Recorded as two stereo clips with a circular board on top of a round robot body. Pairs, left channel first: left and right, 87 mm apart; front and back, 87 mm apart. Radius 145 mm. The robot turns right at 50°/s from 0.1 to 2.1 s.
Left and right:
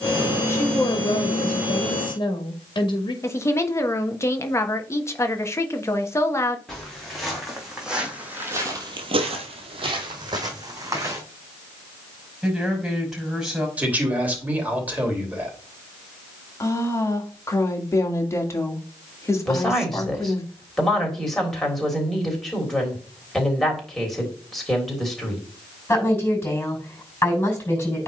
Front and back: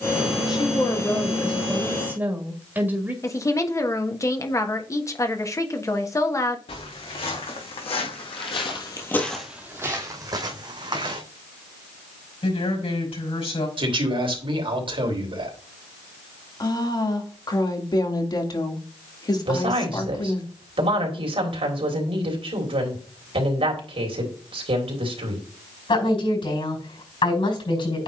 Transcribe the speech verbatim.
She wore a robe as white as snow, and a wreath. As he came into the room, Jane and Robert each uttered a shriek of joy so loud it arrogated to herself. Since you ask me, I'll tell you that. Ah, cried Bernardetto, his eyes sparkling. This, the monarchy sometimes was in need of children, and in that case it skimmed the street. But my dear Dale, I must mention it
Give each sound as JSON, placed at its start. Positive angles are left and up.
{"t": 0.5, "sound": "a woman speaking", "azimuth_deg": 35, "distance_m": 2.0}
{"t": 3.2, "sound": "a woman speaking", "azimuth_deg": 40, "distance_m": 1.5}
{"t": 6.7, "sound": "footsteps", "azimuth_deg": 5, "distance_m": 4.0}
{"t": 12.4, "sound": "a woman speaking", "azimuth_deg": -5, "distance_m": 5.0}
{"t": 13.8, "sound": "a man speaking", "azimuth_deg": -160, "distance_m": 3.0}
{"t": 16.6, "sound": "a woman speaking", "azimuth_deg": 35, "distance_m": 2.5}
{"t": 19.4, "sound": "a woman speaking", "azimuth_deg": 175, "distance_m": 3.5}
{"t": 25.9, "sound": "a woman speaking", "azimuth_deg": 25, "distance_m": 5.0}